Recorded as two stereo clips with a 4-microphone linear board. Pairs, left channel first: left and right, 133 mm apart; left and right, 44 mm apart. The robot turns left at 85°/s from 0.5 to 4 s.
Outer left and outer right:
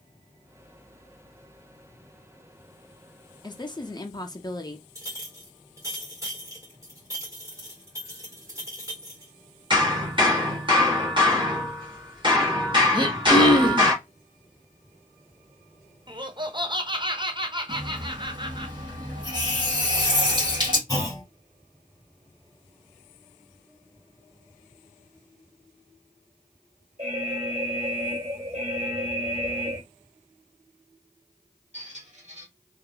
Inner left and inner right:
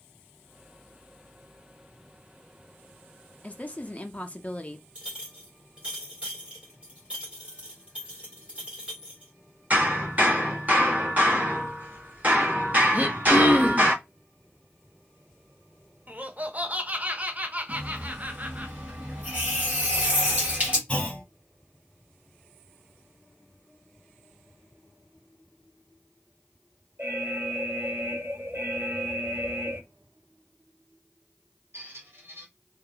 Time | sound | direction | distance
3.4 | a woman speaking | 115° left | 0.6 m
5.0 | a clink | 20° right (ahead or behind) | 1.8 m
9.7 | hammering | 35° right (ahead or behind) | 1.4 m
12.9 | throat clearing | 35° right (ahead or behind) | 0.8 m
16.1 | laughter | 35° right (ahead or behind) | 0.7 m
17.7 | a running tap | 35° right (ahead or behind) | 1.6 m
20.9 | a clunk | 25° left (ahead or behind) | 1.0 m
27.0 | an alarm | 50° right (ahead or behind) | 1.0 m
31.7 | a squeak | 50° right (ahead or behind) | 1.7 m